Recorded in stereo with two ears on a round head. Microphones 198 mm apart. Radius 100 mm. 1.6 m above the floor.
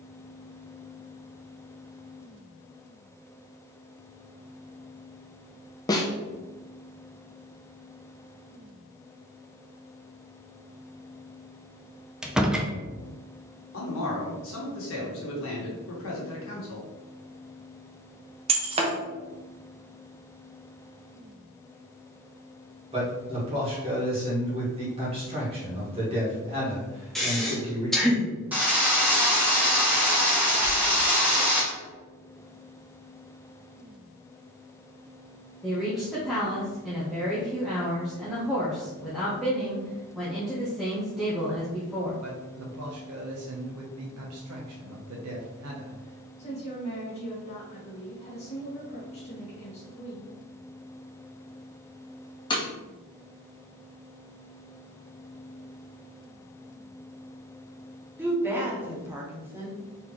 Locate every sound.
5.9 s a snare drum: 15° left (ahead or behind), 0.8 m
12.2 s a door slam: 5° right (ahead or behind), 0.5 m
13.7 s a man speaking: 60° left (ahead or behind), 1.6 m
18.5 s breaking glass: 25° right (ahead or behind), 0.8 m
22.9 s a man speaking: 25° right (ahead or behind), 1.8 m
27.1 s breathing: centre (ahead or behind), 1.1 m
28.5 s a drill: 5° right (ahead or behind), 1.2 m
30.6 s a whoosh: 5° right (ahead or behind), 0.6 m
35.6 s a woman speaking: centre (ahead or behind), 0.9 m
42.2 s a man speaking: 75° right (ahead or behind), 0.7 m
46.4 s a woman speaking: 30° left (ahead or behind), 1.8 m
52.5 s breaking glass: 20° left (ahead or behind), 1.0 m
58.2 s a woman speaking: 10° right (ahead or behind), 1.2 m